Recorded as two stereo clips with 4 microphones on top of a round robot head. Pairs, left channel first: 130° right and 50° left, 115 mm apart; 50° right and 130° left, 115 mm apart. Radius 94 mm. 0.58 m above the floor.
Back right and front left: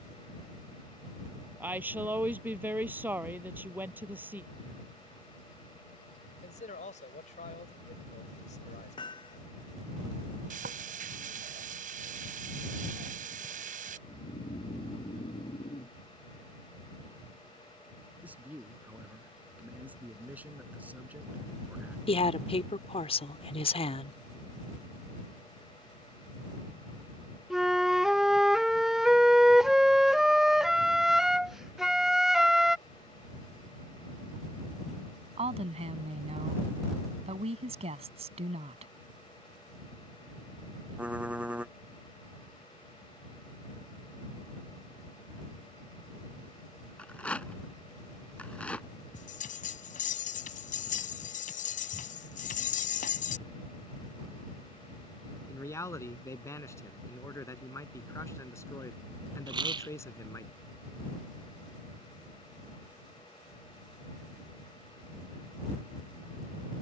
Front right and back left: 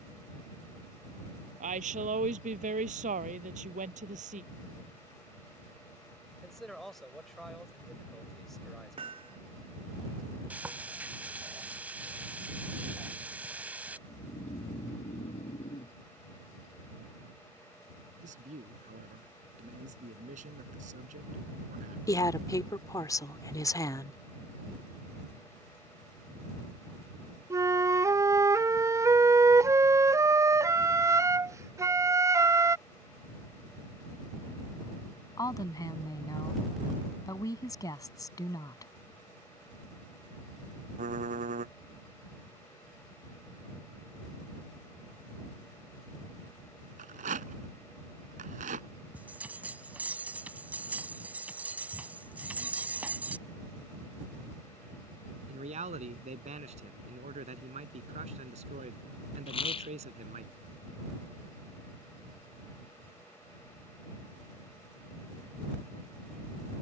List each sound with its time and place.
1.6 s a woman speaking: 125° left
6.4 s a man speaking: 135° right
9.0 s hammering: 175° left
10.5 s frying: 55° left
14.1 s snoring: 85° right
18.2 s a man speaking: 125° left
22.1 s a woman speaking: 105° right
27.5 s a flute: 130° left
35.4 s a woman speaking: 10° left
41.0 s typing on a keyboard: 125° left
47.0 s a rattle: 145° left
49.1 s a bell: 150° right
55.5 s a man speaking: 160° left
59.5 s a rattle: 5° right